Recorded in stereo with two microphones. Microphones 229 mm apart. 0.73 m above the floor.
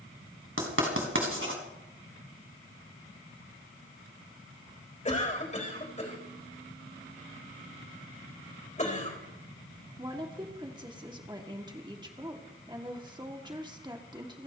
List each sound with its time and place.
0.6 s writing: 65° right (ahead or behind), 2.5 m
5.0 s a cough: 30° left (ahead or behind), 4 m
10.0 s a woman speaking: 20° right (ahead or behind), 1.6 m